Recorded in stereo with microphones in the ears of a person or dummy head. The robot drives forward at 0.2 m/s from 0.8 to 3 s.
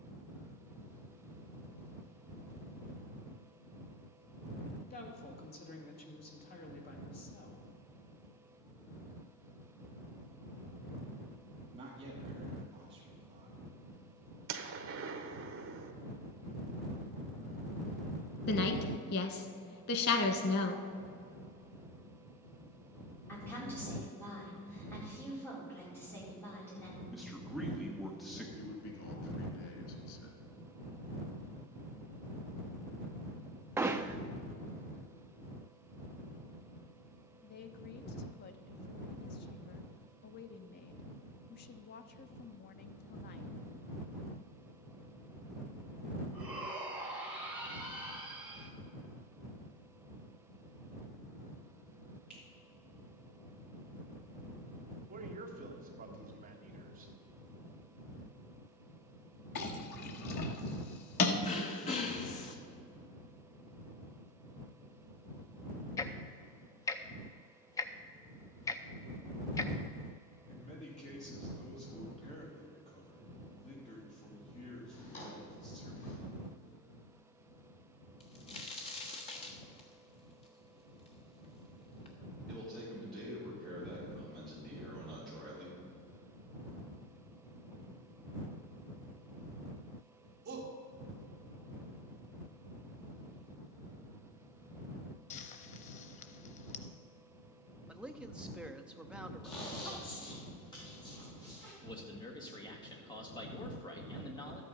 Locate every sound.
4.9 s a woman speaking: 45° left (ahead or behind), 2 m
11.7 s a man speaking: 25° right (ahead or behind), 1.7 m
14.5 s a gunshot: 70° right (ahead or behind), 1.0 m
18.5 s a woman speaking: 55° left (ahead or behind), 1.3 m
23.3 s a woman speaking: 10° left (ahead or behind), 4.5 m
27.1 s a man speaking: centre (ahead or behind), 1.1 m
28.6 s a man speaking: 75° left (ahead or behind), 3 m
33.8 s hammering: 10° right (ahead or behind), 0.5 m
37.4 s a woman speaking: 55° left (ahead or behind), 0.6 m
46.3 s a shout: 5° right (ahead or behind), 2.0 m
52.3 s a finger snap: 5° right (ahead or behind), 3.5 m
55.1 s a man speaking: 45° right (ahead or behind), 1.5 m
59.5 s a clink: 60° left (ahead or behind), 1.1 m
61.4 s throat clearing: 40° left (ahead or behind), 1.0 m
66.0 s ticking: 15° left (ahead or behind), 0.5 m
70.5 s a man speaking: 35° left (ahead or behind), 3 m
74.9 s a drawer: 45° left (ahead or behind), 4 m
78.2 s a crack: 35° left (ahead or behind), 1.3 m
82.5 s a man speaking: centre (ahead or behind), 3.5 m
90.5 s a shout: 50° right (ahead or behind), 2 m
95.3 s frying: 40° left (ahead or behind), 0.7 m
97.9 s a man speaking: centre (ahead or behind), 0.6 m
99.4 s footsteps: 35° left (ahead or behind), 2.5 m; by 101.7 s 20° left (ahead or behind), 4.5 m
101.8 s a man speaking: 20° left (ahead or behind), 1.8 m